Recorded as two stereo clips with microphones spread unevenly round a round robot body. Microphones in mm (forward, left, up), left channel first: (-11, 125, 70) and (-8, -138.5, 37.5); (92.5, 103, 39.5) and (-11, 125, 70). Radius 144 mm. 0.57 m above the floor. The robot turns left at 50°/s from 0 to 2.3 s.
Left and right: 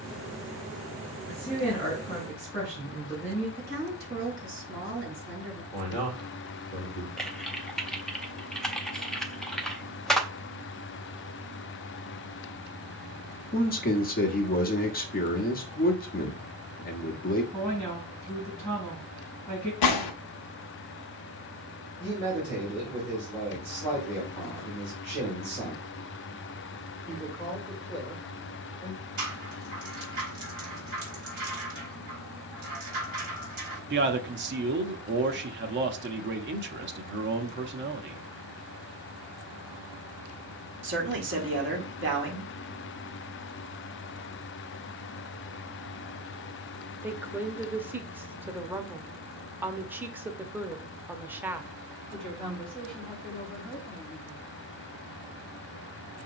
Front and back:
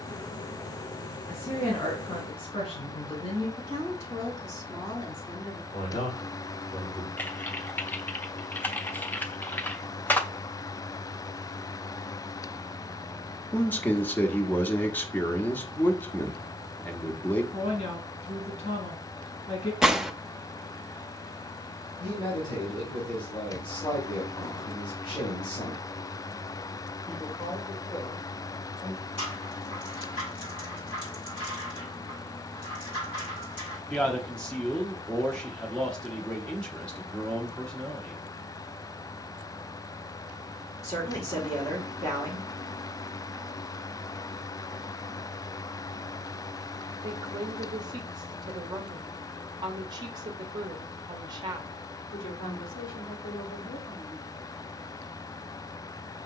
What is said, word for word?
Assyrian art carved expressions and delineated. The talent twirled a small and slender. Oh, I know. Coonskin said he was an experienced woodsman and would blade going out through the tunnel. Like it. He meditated with his legs slightly apart and his chin sunk. He recalled the cliff and she either concealed or she had lost any great interest in her own personality. Certainly, said the other, bowing. They claimed the receipts to the rubbing on the cheeks of the bird on the shaft. But your conversation had been overheard by me.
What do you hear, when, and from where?
1.3 s a woman speaking: 60° left, 2.5 m; by 3.5 s 10° left, 2.5 m
3.6 s a woman speaking: 40° right, 3 m
5.7 s a man speaking: 30° right, 3 m
7.2 s typing on a keyboard: 10° right, 0.6 m
13.5 s a man speaking: 40° left, 1.1 m
17.5 s a woman speaking: straight ahead, 3.5 m
19.8 s a gunshot: 85° left, 0.6 m
22.0 s a man speaking: 5° left, 2.5 m
27.1 s a woman speaking: straight ahead, 2.5 m
29.2 s a rattle: 35° right, 3 m
33.9 s a man speaking: 75° right, 0.8 m
40.8 s a man speaking: 55° right, 1.5 m
47.0 s a woman speaking: 150° right, 0.7 m
52.1 s a woman speaking: straight ahead, 1.5 m